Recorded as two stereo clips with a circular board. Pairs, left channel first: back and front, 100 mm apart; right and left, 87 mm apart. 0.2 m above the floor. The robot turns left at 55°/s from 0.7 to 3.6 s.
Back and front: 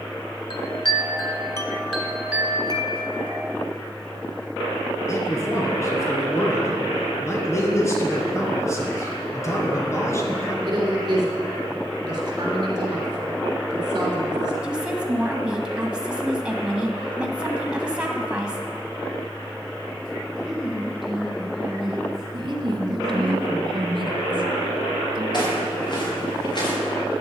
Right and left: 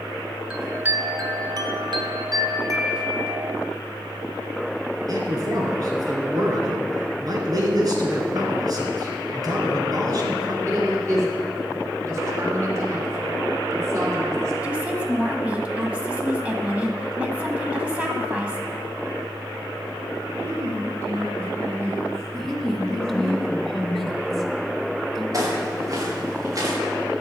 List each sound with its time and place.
0.5 s a chime: 165° left, 1.6 m; by 3.4 s 20° left, 1.6 m
5.1 s a man speaking: 125° left, 3 m
10.6 s a woman speaking: 40° left, 3.5 m
14.6 s a woman speaking: 55° left, 1.4 m
20.3 s a woman speaking: 80° left, 1.7 m
22.3 s a woman speaking: straight ahead, 1.7 m
25.3 s footsteps: 140° left, 5 m